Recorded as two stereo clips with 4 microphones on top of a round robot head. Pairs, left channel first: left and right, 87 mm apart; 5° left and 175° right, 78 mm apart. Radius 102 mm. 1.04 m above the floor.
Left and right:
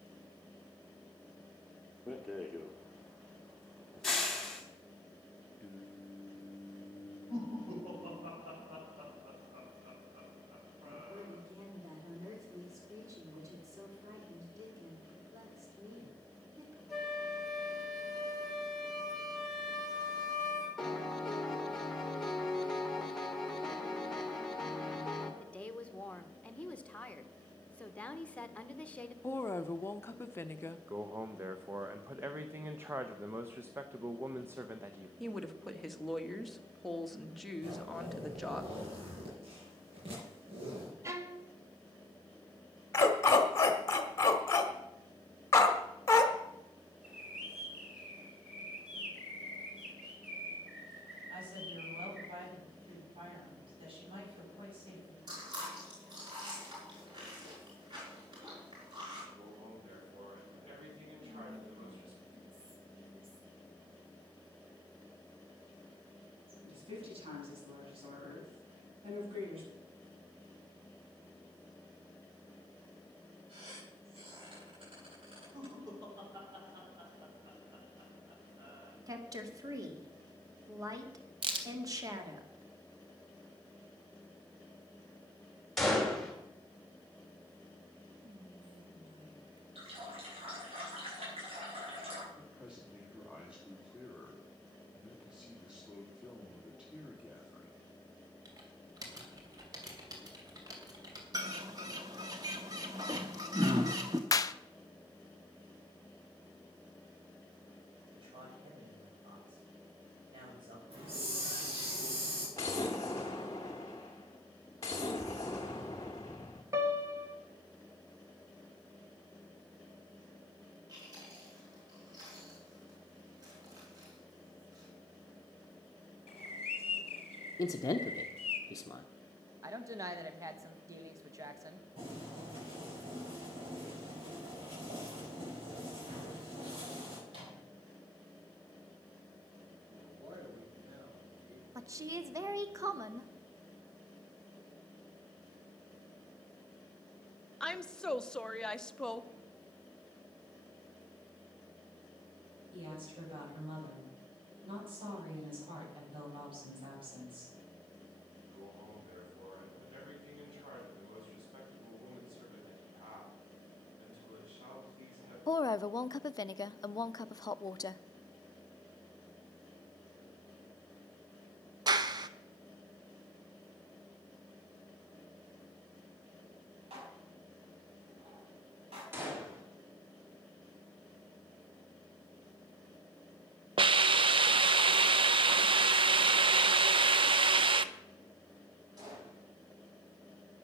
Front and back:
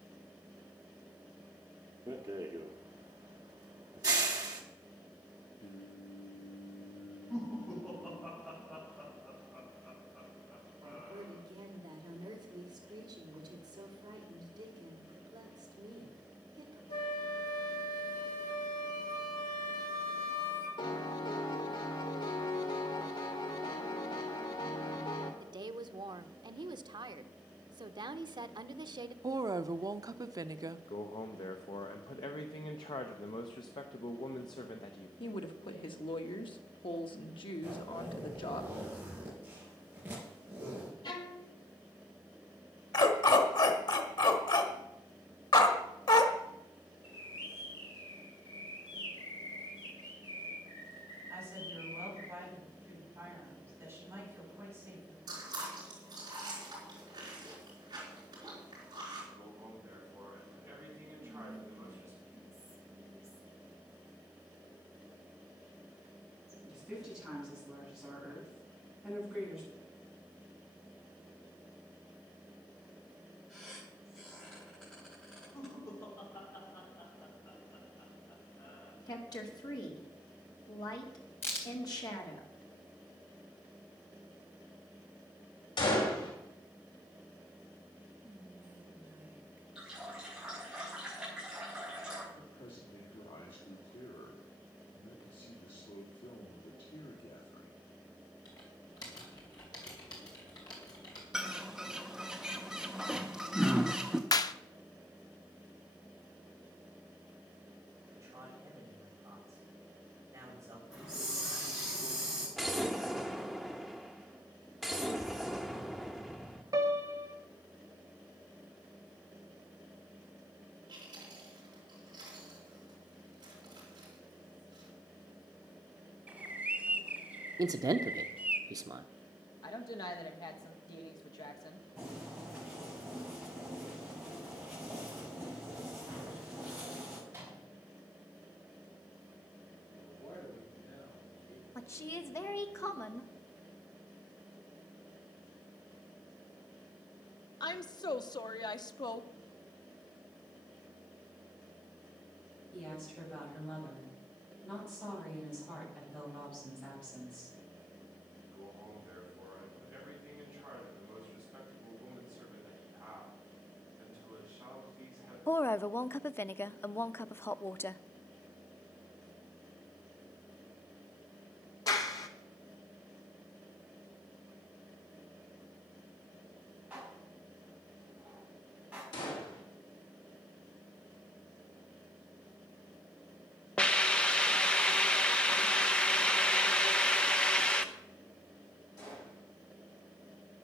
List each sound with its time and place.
2.1 s a rattle: 175° left, 0.6 m
5.6 s singing: 25° left, 3.5 m
7.3 s laughter: 75° right, 6 m
10.8 s a woman speaking: 145° right, 3 m
16.9 s a flute: straight ahead, 5 m
20.8 s a piano: 5° left, 2.5 m
25.4 s a woman speaking: 165° left, 0.8 m
29.2 s a woman speaking: 150° left, 0.6 m
30.9 s a man speaking: 25° right, 0.8 m
35.2 s a woman speaking: straight ahead, 1.4 m
37.6 s a zipper: 100° right, 6.5 m
41.0 s a violin: 30° right, 1.1 m
42.9 s a dog barking: 35° left, 1.3 m
47.0 s a bird: 10° right, 5.5 m
51.3 s a woman speaking: 105° right, 7.5 m
55.3 s chewing: 135° right, 4.5 m
59.3 s a man speaking: 105° right, 7.5 m
61.2 s whispering: 95° right, 8 m
66.6 s a woman speaking: 85° right, 9 m
73.5 s a squeak: 75° right, 9 m
75.5 s laughter: 50° right, 5 m
79.1 s a woman speaking: 40° right, 2 m
81.4 s a crack: 65° right, 1.4 m
85.8 s a gunshot: 5° left, 5 m
88.2 s whispering: 110° right, 1.9 m
89.8 s a running tap: 90° right, 7 m
92.3 s a man speaking: 10° right, 2.5 m
98.5 s typing on a keyboard: 45° right, 3 m
101.3 s a bird: 90° right, 0.5 m
104.3 s a clap: 40° left, 0.6 m
108.1 s a man speaking: 115° right, 6.5 m
110.9 s a hiss: 85° right, 8.5 m
112.6 s an explosion: 90° left, 0.7 m
116.7 s a piano: 140° right, 1.3 m
120.9 s chewing: 140° right, 4 m
126.3 s a bird: 115° left, 0.9 m
127.6 s a man speaking: 145° left, 0.5 m
129.6 s a woman speaking: 35° right, 1.1 m
132.0 s boiling: 90° right, 8.5 m
137.3 s a microwave: 110° right, 5 m
139.9 s a man speaking: 45° right, 8.5 m
141.8 s a woman speaking: 45° right, 1.1 m
147.6 s a woman speaking: 10° left, 0.9 m
152.7 s a woman speaking: 75° right, 8 m
158.5 s a man speaking: 95° right, 7 m
165.5 s a woman speaking: 60° left, 0.5 m
171.9 s a clap: 45° right, 0.7 m
176.9 s dishes clattering: 100° right, 5.5 m
179.1 s a gunshot: 25° right, 3 m
183.8 s a hiss: 70° right, 0.6 m
189.0 s a gunshot: 45° right, 9 m